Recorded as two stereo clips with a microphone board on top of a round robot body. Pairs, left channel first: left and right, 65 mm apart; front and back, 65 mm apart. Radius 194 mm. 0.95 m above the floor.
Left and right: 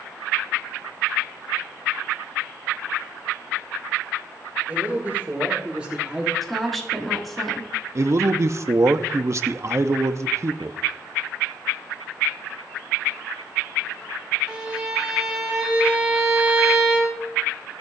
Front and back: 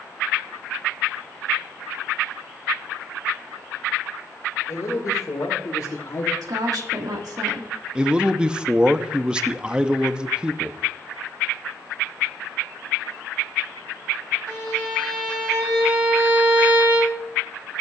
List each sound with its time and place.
4.7 s a man speaking: 30° right, 2.5 m; by 6.3 s 5° right, 1.4 m
6.4 s a woman speaking: 175° left, 1.9 m
8.0 s a man speaking: 110° right, 1.0 m
14.5 s a violin: 165° right, 1.7 m